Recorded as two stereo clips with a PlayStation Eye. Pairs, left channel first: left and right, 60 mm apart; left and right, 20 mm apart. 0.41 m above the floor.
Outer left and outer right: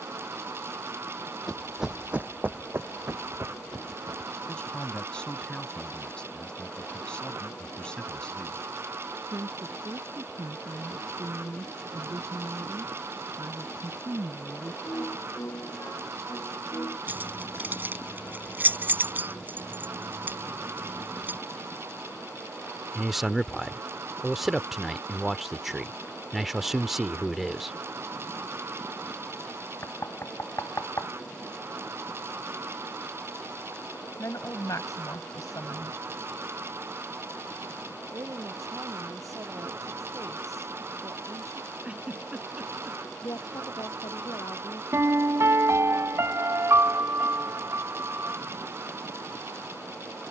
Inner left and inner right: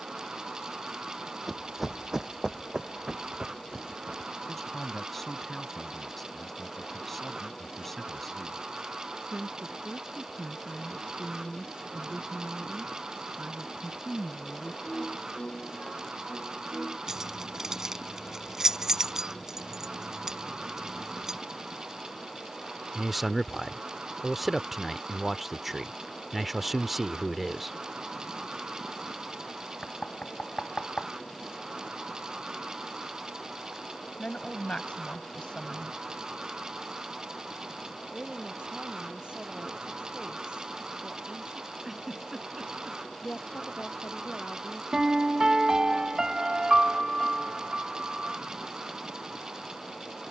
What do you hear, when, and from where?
1.5 s running footsteps: 10° left (ahead or behind); by 4.3 s 55° right (ahead or behind)
4.5 s a man speaking: 15° left (ahead or behind)
9.3 s a woman speaking: 70° right (ahead or behind)
14.8 s a violin: 50° left (ahead or behind)
17.1 s keys jangling: 35° right (ahead or behind)
22.9 s a man speaking: 5° right (ahead or behind)
29.8 s knocking: 50° left (ahead or behind)
34.2 s a woman speaking: 60° left (ahead or behind)
38.1 s a woman speaking: 65° right (ahead or behind)
41.8 s a giggle: 20° right (ahead or behind)
43.2 s a woman speaking: 80° left
44.9 s a piano: 50° right (ahead or behind)